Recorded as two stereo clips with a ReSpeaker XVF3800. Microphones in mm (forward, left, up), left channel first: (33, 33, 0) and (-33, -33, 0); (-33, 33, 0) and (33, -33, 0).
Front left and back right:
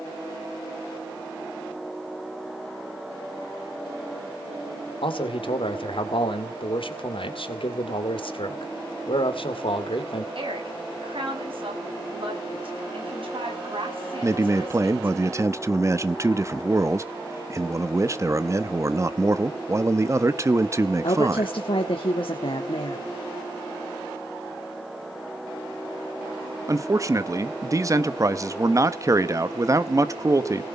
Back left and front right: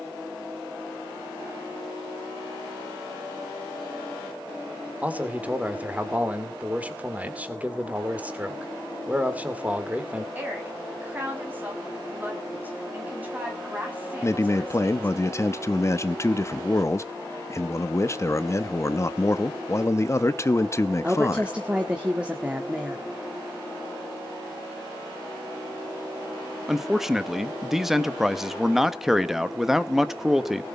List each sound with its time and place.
5.0 s a man speaking: 30° left, 2 m
10.3 s a woman speaking: 115° right, 7 m
14.2 s a man speaking: straight behind, 1.0 m
21.0 s a woman speaking: 30° left, 1.5 m
26.7 s a man speaking: 130° right, 0.9 m